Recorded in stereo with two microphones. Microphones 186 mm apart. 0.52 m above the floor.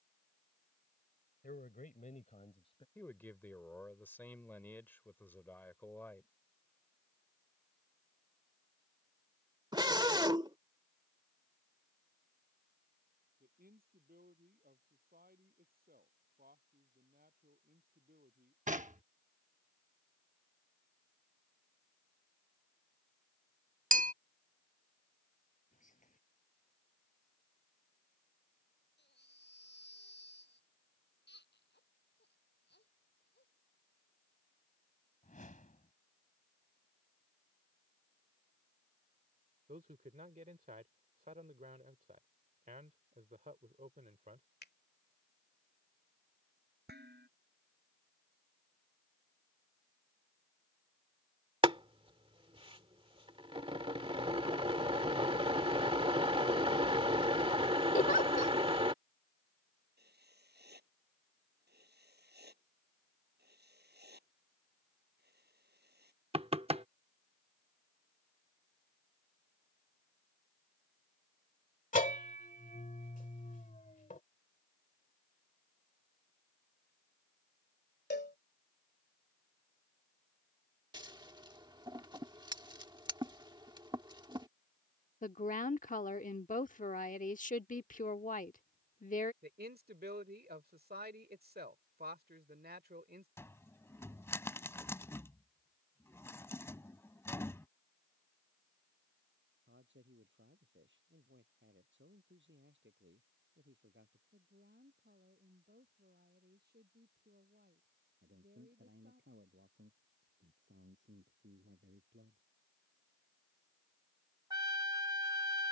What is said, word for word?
There were a great many kinds of space. He would give the aurora the same lineage with the zodiacal light. The instability of society itself fosters the natural instability. Those who could not get inside sat on the ground outside, and, as the hut was open in front, The ground color in both varieties should be pure white. Very the instability of society itself fosters the natural instability. Todd said he would fry the fish and went at it so enthusiastically that he forgot to... The ground color in both varieties should be pure white. I don't very think that I'm a coward, Watson. That sound seemed to freeze my very blood.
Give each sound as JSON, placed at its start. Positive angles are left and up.
{"t": 1.4, "sound": "a man speaking", "side_deg": 55}
{"t": 3.0, "sound": "a man speaking", "side_deg": 10}
{"t": 9.7, "sound": "a scream", "side_deg": -25}
{"t": 13.4, "sound": "a man speaking", "side_deg": -50}
{"t": 18.7, "sound": "knocking", "side_deg": -45}
{"t": 23.9, "sound": "a bell", "side_deg": -45}
{"t": 25.7, "sound": "whispering", "side_deg": 45}
{"t": 29.0, "sound": "a baby crying", "side_deg": 65}
{"t": 35.2, "sound": "a whoosh", "side_deg": 45}
{"t": 39.7, "sound": "a man speaking", "side_deg": -45}
{"t": 44.6, "sound": "a finger snap", "side_deg": 60}
{"t": 46.9, "sound": "dishes clattering", "side_deg": -60}
{"t": 51.6, "sound": "boiling", "side_deg": -30}
{"t": 57.9, "sound": "a giggle", "side_deg": 45}
{"t": 60.0, "sound": "writing", "side_deg": -60}
{"t": 66.3, "sound": "knocking", "side_deg": -30}
{"t": 71.9, "sound": "a bell", "side_deg": 45}
{"t": 78.1, "sound": "a cowbell", "side_deg": 65}
{"t": 80.9, "sound": "scissors", "side_deg": -25}
{"t": 85.2, "sound": "a woman speaking", "side_deg": 45}
{"t": 89.4, "sound": "a man speaking", "side_deg": -55}
{"t": 93.4, "sound": "a cupboard door", "side_deg": 15}
{"t": 99.7, "sound": "a man speaking", "side_deg": -85}
{"t": 104.3, "sound": "a woman speaking", "side_deg": -60}
{"t": 108.2, "sound": "a man speaking", "side_deg": -85}
{"t": 114.5, "sound": "a trumpet", "side_deg": -20}